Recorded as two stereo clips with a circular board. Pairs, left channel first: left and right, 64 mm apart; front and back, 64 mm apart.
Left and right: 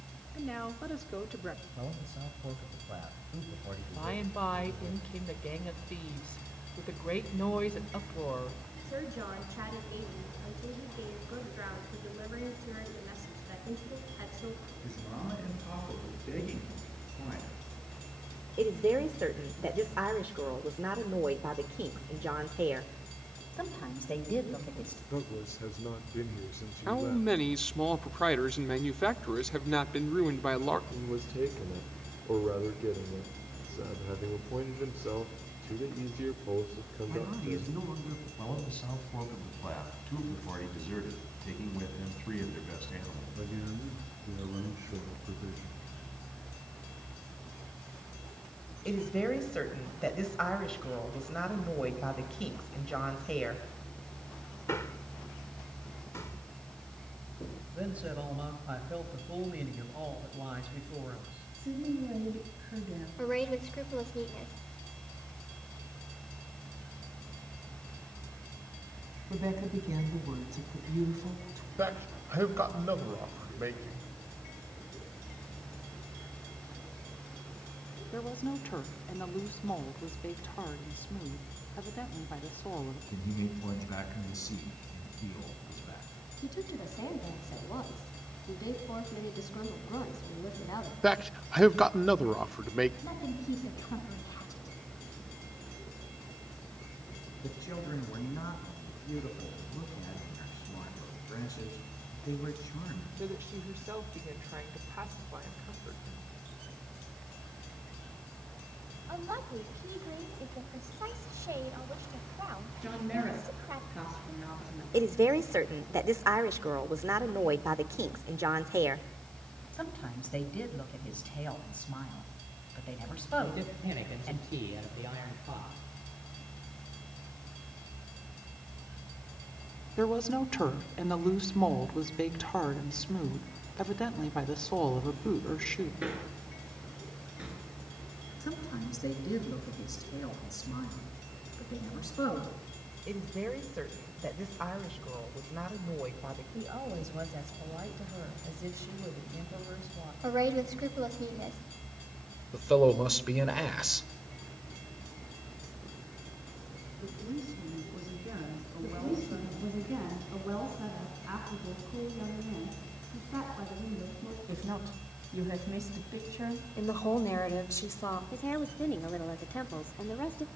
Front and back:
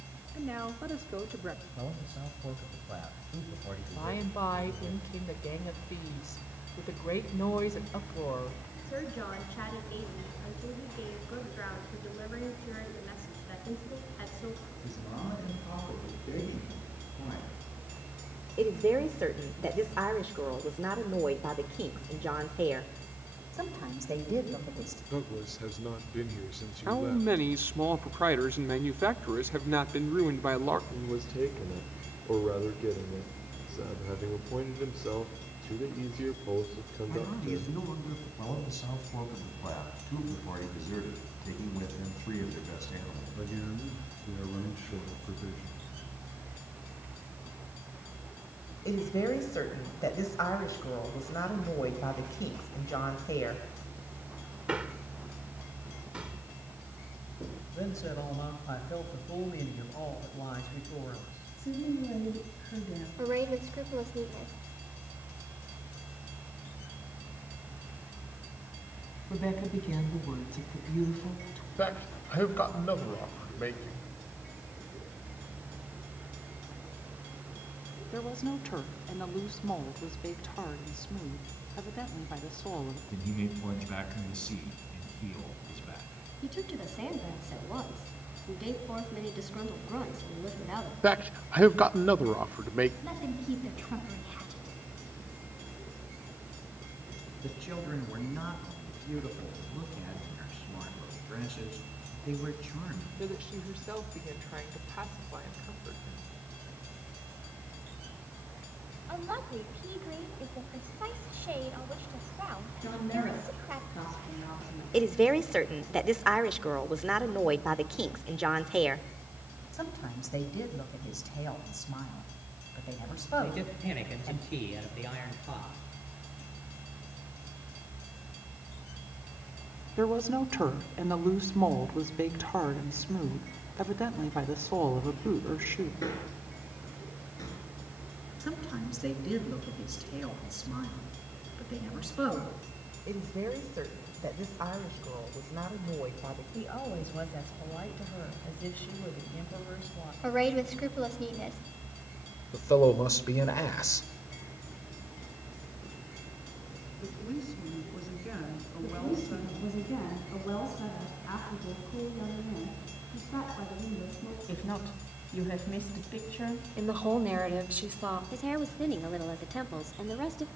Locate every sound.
0.3 s a woman speaking: 170° left, 1.4 m
1.8 s a man speaking: 120° right, 2.5 m
4.0 s a woman speaking: 25° left, 1.5 m
8.8 s a woman speaking: 55° right, 5.5 m
14.8 s a man speaking: 15° left, 9 m
18.6 s a woman speaking: 130° right, 1.2 m
23.5 s a woman speaking: 145° left, 2.5 m
25.1 s a man speaking: 90° left, 1.2 m
26.9 s a man speaking: 165° left, 0.8 m
30.9 s a man speaking: 115° right, 1.4 m
37.1 s a man speaking: 40° right, 5 m
38.4 s a man speaking: 25° left, 4.5 m
43.4 s a man speaking: 75° right, 6 m
48.9 s a woman speaking: 10° left, 2.5 m
54.7 s a man speaking: 110° left, 1.4 m
57.7 s a man speaking: 25° right, 3 m
61.6 s a woman speaking: 40° right, 2.5 m
63.2 s a woman speaking: 175° left, 1.6 m
69.3 s a woman speaking: 65° right, 4 m
71.8 s a man speaking: 55° right, 2.5 m
78.1 s a woman speaking: 60° left, 1.1 m
83.1 s a man speaking: 75° left, 4.5 m
86.4 s a woman speaking: 95° left, 3.5 m
91.0 s a man speaking: 165° right, 0.7 m
93.0 s a woman speaking: 100° left, 5 m
97.4 s a man speaking: 85° left, 5.5 m
103.2 s a woman speaking: 115° right, 1.7 m
109.1 s a woman speaking: 120° right, 2 m
112.8 s a woman speaking: 10° right, 8 m
114.9 s a woman speaking: 105° right, 1.1 m
119.7 s a woman speaking: 25° left, 3.5 m
123.4 s a man speaking: 75° right, 7 m
130.0 s a woman speaking: 160° left, 1.6 m
136.0 s a man speaking: 20° right, 7 m
138.4 s a woman speaking: 95° left, 6.5 m
143.1 s a woman speaking: 160° right, 2.0 m
146.5 s a woman speaking: 60° right, 2.5 m
150.2 s a woman speaking: 90° right, 2 m
152.5 s a man speaking: 5° right, 1.5 m
157.0 s a woman speaking: 85° right, 6.5 m
158.8 s a woman speaking: 35° right, 5 m
164.5 s a woman speaking: 60° right, 3.5 m
166.8 s a woman speaking: 120° left, 2 m
168.3 s a woman speaking: 90° left, 1.2 m